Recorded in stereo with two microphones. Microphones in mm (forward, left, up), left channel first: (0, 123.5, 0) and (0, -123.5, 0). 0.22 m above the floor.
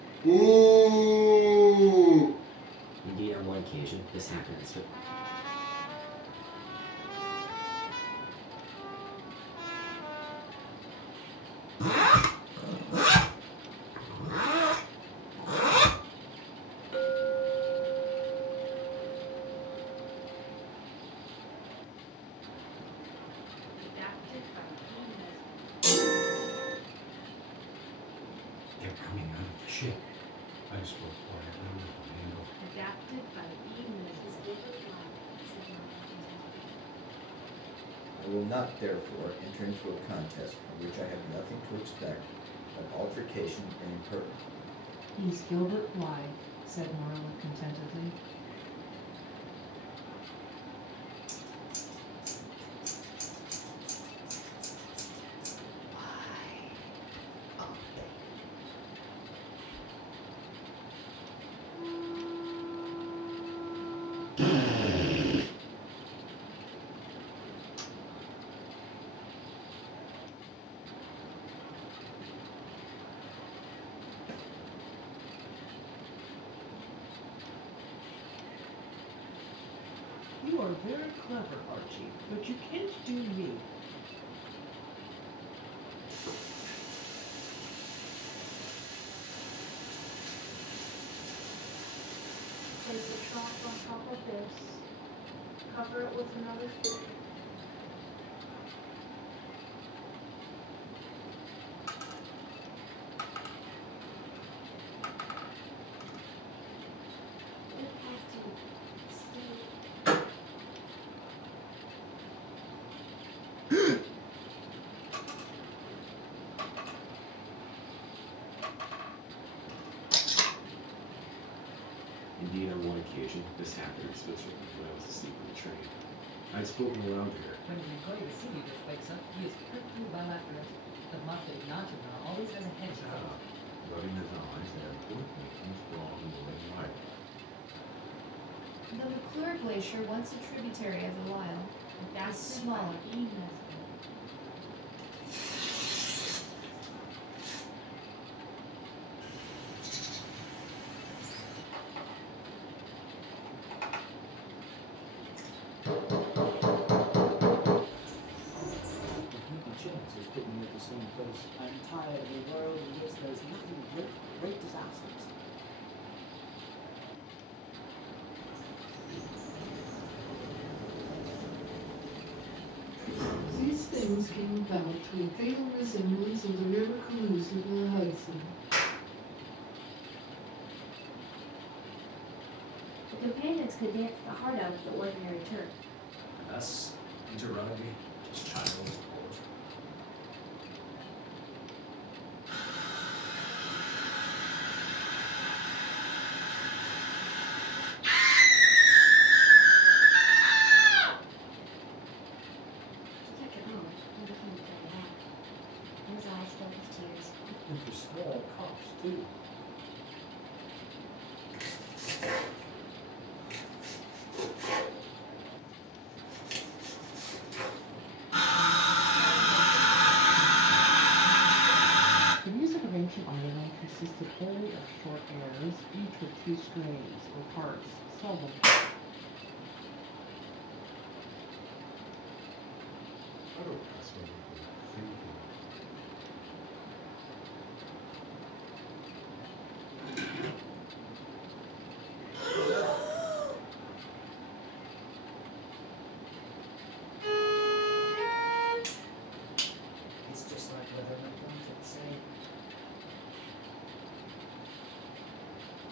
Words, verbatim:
Ooh. Indeed, on one occasion, this happens, but... They're coming out of the ship. I spoke quietly with the handle. Adapted by E. His given life, said I will not, therefore, enter into a contest from which I have nothing to expect but altercation and impertinence. He's Gilbert Blythe, said Marla contentedly. You are very clever, Archie, but you can't do me. Place a trough on top of this. Cover it with another food. Indeed, on one occasion, this happened in Switzerland when I was asleep on the train. I had spoken aloud to her. When Grigori Vasilievich wakes up, he is pricked through by laughter. But Marfa Ignatyevna always has a hedge to ah, rubbing his eyes at important meetings brought him away light. The McClure Glacier, once a tributary of the Lyell, is smaller. Chance has put me at the same place. I'm tired of a world in which there is nothing great but great disasters. These things came about through a fatal resemblance of the River Calusa to the Hudson. The companions could dance the heart out of the ordinary Turk. And us, interrug, just child's port. And for small cops, too. The music of ancient Ireland consisted wholly of short airs, each with two strings, or parts, seldom. I don't ask them what they're thinking. It's just like Weather McBlunt would say.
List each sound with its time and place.
0.2 s a shout: 25° left (ahead or behind), 2.5 m
3.0 s a man speaking: 15° left (ahead or behind), 1.6 m
4.9 s a trumpet: 15° left (ahead or behind), 0.6 m
11.8 s a zipper: 50° left (ahead or behind), 0.5 m
16.9 s a clink: 35° right (ahead or behind), 1.1 m
23.8 s a woman speaking: 50° left (ahead or behind), 2 m
25.8 s a chime: 20° left (ahead or behind), 0.9 m
28.8 s a man speaking: 25° left (ahead or behind), 2.5 m
32.6 s a woman speaking: 40° left (ahead or behind), 2 m
34.1 s a woman speaking: 45° right (ahead or behind), 1.3 m
38.2 s a man speaking: 40° left (ahead or behind), 1.3 m
45.2 s a woman speaking: 5° left (ahead or behind), 1.0 m
51.3 s scissors: 30° left (ahead or behind), 1.5 m
55.9 s whispering: 30° left (ahead or behind), 2.5 m
59.7 s a whoosh: 45° right (ahead or behind), 0.8 m
61.7 s a flute: 15° left (ahead or behind), 0.6 m
64.4 s a drill: 70° right (ahead or behind), 1.2 m
67.8 s a camera shutter: 90° right, 1.2 m
74.3 s a snare drum: 40° left (ahead or behind), 0.8 m
80.4 s a woman speaking: 30° left (ahead or behind), 1.1 m
86.1 s frying: 75° right (ahead or behind), 1.0 m
92.8 s a woman speaking: 45° left (ahead or behind), 2 m
96.8 s a cowbell: 45° right (ahead or behind), 0.5 m
101.9 s a dropped coin: 10° left (ahead or behind), 0.6 m
107.7 s a woman speaking: 35° right (ahead or behind), 1.2 m
110.0 s a door slam: 55° left (ahead or behind), 1.6 m
113.7 s a gasp: 10° right (ahead or behind), 0.6 m
115.1 s a dropped coin: 20° left (ahead or behind), 1.5 m
120.1 s tape being pulled: 20° left (ahead or behind), 0.6 m
122.4 s a man speaking: 30° left (ahead or behind), 1.1 m
127.7 s a man speaking: 5° right (ahead or behind), 1.0 m
132.8 s a man speaking: 40° right (ahead or behind), 1.8 m
138.9 s a woman speaking: 25° right (ahead or behind), 1.0 m
142.0 s a woman speaking: 10° right (ahead or behind), 1.2 m
145.0 s tearing paper: 20° right (ahead or behind), 1.5 m
149.2 s a bird: 20° left (ahead or behind), 1.7 m
151.7 s a running tap: 35° left (ahead or behind), 1.1 m
155.8 s hammering: 60° left (ahead or behind), 0.7 m
157.9 s a sliding door: 15° left (ahead or behind), 2 m
159.3 s a man speaking: 20° left (ahead or behind), 1.9 m
161.6 s a man speaking: 15° left (ahead or behind), 1.1 m
168.4 s a sliding door: centre (ahead or behind), 1.8 m
173.6 s a woman speaking: 20° left (ahead or behind), 2 m
178.7 s a clap: 55° left (ahead or behind), 1.7 m
183.1 s a woman speaking: 40° left (ahead or behind), 1.4 m
186.4 s a man speaking: 20° left (ahead or behind), 2 m
188.4 s scissors: 35° right (ahead or behind), 0.7 m
192.5 s crushing: 30° left (ahead or behind), 1.6 m
198.0 s a scream: centre (ahead or behind), 1.8 m
203.2 s a woman speaking: 35° left (ahead or behind), 1.2 m
207.7 s a man speaking: 15° left (ahead or behind), 2.5 m
211.5 s chopping: centre (ahead or behind), 1.4 m
218.3 s crushing: 25° left (ahead or behind), 0.6 m
222.4 s a woman speaking: 15° left (ahead or behind), 1.0 m
228.6 s a clap: 5° left (ahead or behind), 2 m
233.5 s a man speaking: 35° left (ahead or behind), 2.5 m
240.0 s a drawer: 50° right (ahead or behind), 0.7 m
242.3 s breathing: 50° right (ahead or behind), 1.2 m
247.2 s a violin: 35° left (ahead or behind), 1.4 m
248.8 s a finger snap: 10° left (ahead or behind), 1.8 m
250.2 s a man speaking: 10° left (ahead or behind), 2 m